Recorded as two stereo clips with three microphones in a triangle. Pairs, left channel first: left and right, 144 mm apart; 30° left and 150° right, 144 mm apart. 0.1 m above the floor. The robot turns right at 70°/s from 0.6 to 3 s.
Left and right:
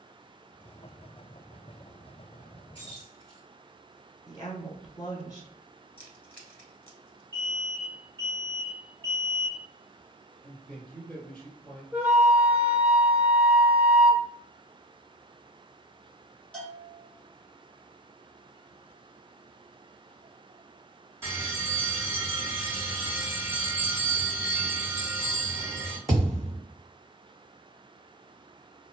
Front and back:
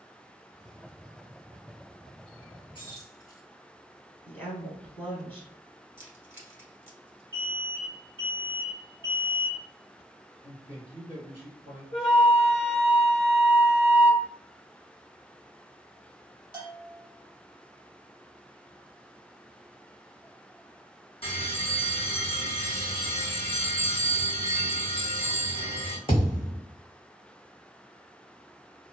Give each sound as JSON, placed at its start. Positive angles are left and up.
{"t": 2.8, "sound": "keys jangling", "azimuth_deg": 60, "distance_m": 1.1}
{"t": 4.3, "sound": "a woman speaking", "azimuth_deg": 95, "distance_m": 1.2}
{"t": 6.0, "sound": "keys jangling", "azimuth_deg": 155, "distance_m": 1.1}
{"t": 7.3, "sound": "an alarm", "azimuth_deg": 150, "distance_m": 1.1}
{"t": 10.4, "sound": "a man speaking", "azimuth_deg": 5, "distance_m": 1.6}
{"t": 11.9, "sound": "a flute", "azimuth_deg": -10, "distance_m": 0.8}
{"t": 16.5, "sound": "a bell", "azimuth_deg": 160, "distance_m": 1.6}
{"t": 21.2, "sound": "a bell", "azimuth_deg": -20, "distance_m": 1.1}
{"t": 26.1, "sound": "a thud", "azimuth_deg": -25, "distance_m": 1.3}